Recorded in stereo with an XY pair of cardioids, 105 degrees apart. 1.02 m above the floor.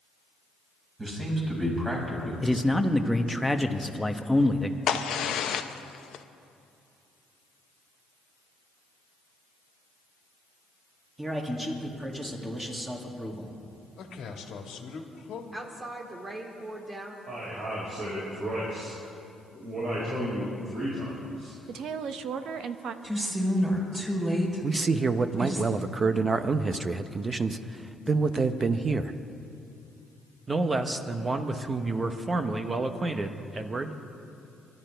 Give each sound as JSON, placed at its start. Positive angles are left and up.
{"t": 1.0, "sound": "a man speaking", "azimuth_deg": -25, "distance_m": 6.0}
{"t": 2.4, "sound": "a man speaking", "azimuth_deg": 5, "distance_m": 1.1}
{"t": 4.9, "sound": "a crack", "azimuth_deg": 65, "distance_m": 0.8}
{"t": 11.2, "sound": "a man speaking", "azimuth_deg": -20, "distance_m": 2.5}
{"t": 14.0, "sound": "a man speaking", "azimuth_deg": 60, "distance_m": 1.7}
{"t": 15.5, "sound": "a woman speaking", "azimuth_deg": -30, "distance_m": 2.5}
{"t": 17.3, "sound": "a man speaking", "azimuth_deg": -55, "distance_m": 5.0}
{"t": 21.7, "sound": "a woman speaking", "azimuth_deg": -65, "distance_m": 0.8}
{"t": 23.0, "sound": "a woman speaking", "azimuth_deg": -20, "distance_m": 4.0}
{"t": 24.6, "sound": "a man speaking", "azimuth_deg": -35, "distance_m": 0.7}
{"t": 30.5, "sound": "a man speaking", "azimuth_deg": -35, "distance_m": 1.0}